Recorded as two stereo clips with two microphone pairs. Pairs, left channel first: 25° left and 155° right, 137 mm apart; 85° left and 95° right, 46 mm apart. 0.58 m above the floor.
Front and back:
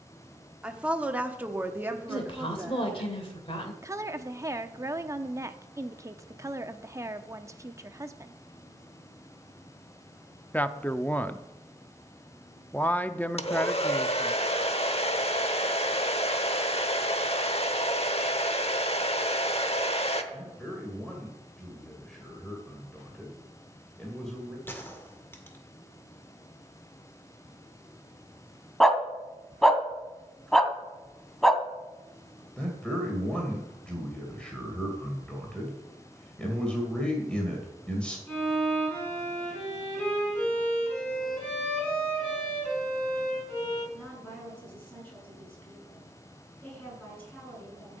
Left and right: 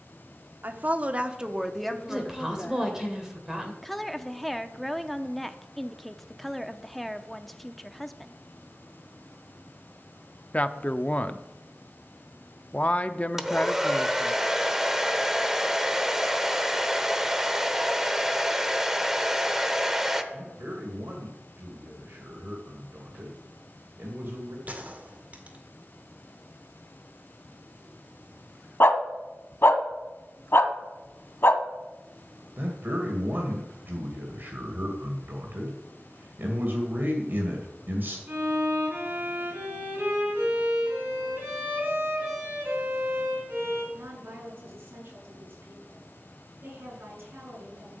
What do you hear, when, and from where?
0.6 s a woman speaking: 75° right, 1.2 m; by 3.1 s 125° left, 1.5 m
2.1 s a woman speaking: 15° right, 2.5 m
3.8 s a woman speaking: 165° left, 0.7 m
10.5 s a man speaking: 90° left, 0.6 m
13.4 s a hair dryer: 15° right, 0.9 m
20.3 s a man speaking: 60° right, 2.5 m
24.7 s a gunshot: 45° right, 1.8 m
28.8 s a dog barking: 110° left, 1.3 m
32.6 s a man speaking: 60° right, 2.5 m
38.3 s a violin: 55° right, 5 m
43.9 s a woman speaking: 55° right, 7 m